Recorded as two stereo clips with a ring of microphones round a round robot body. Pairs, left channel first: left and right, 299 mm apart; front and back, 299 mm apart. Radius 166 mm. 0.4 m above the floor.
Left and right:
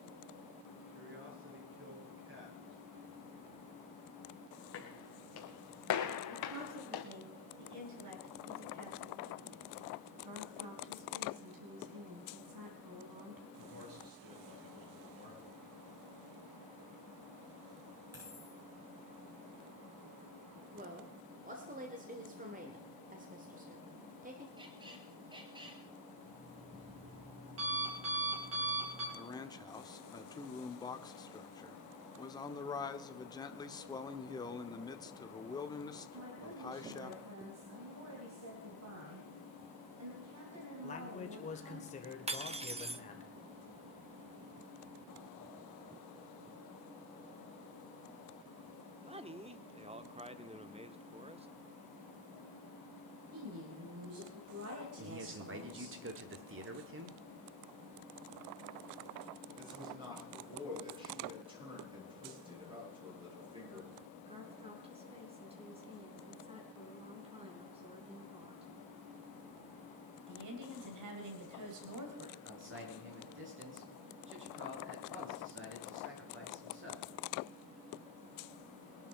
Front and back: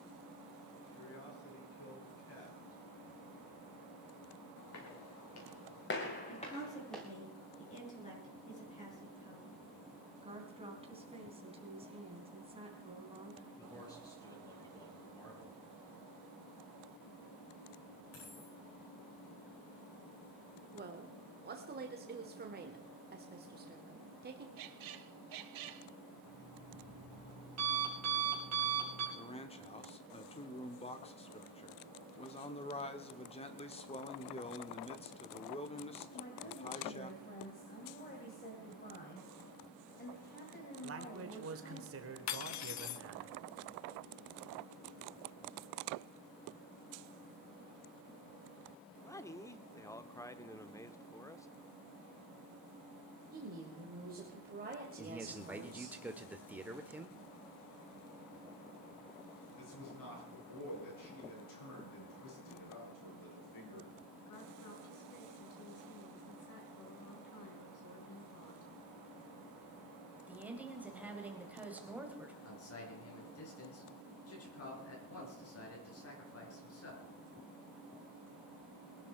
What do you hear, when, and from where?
0.9 s a man speaking: 40° right, 7 m
4.7 s footsteps: 45° left, 3 m; by 7.0 s 90° left, 1.8 m
6.3 s a woman speaking: 65° right, 7 m
10.2 s a woman speaking: 110° right, 3.5 m
13.6 s a man speaking: 80° right, 8 m
18.1 s a dropped coin: 15° right, 10 m
20.7 s a woman speaking: 140° right, 1.6 m
24.6 s a squeak: 165° right, 0.9 m
26.2 s an alarm clock: 145° right, 5 m
29.2 s a man speaking: 35° left, 1.2 m
36.1 s a woman speaking: 60° right, 3 m
40.8 s a man speaking: 150° left, 1.7 m
42.3 s cutlery clinking: 20° right, 0.7 m
49.0 s a man speaking: 60° right, 0.7 m
53.3 s a woman speaking: 125° right, 2.5 m
55.0 s a man speaking: 95° right, 1.3 m
59.6 s a man speaking: 15° right, 8 m
64.3 s a woman speaking: 20° right, 5 m
70.3 s a woman speaking: 95° right, 2.5 m
72.4 s a man speaking: 40° right, 5.5 m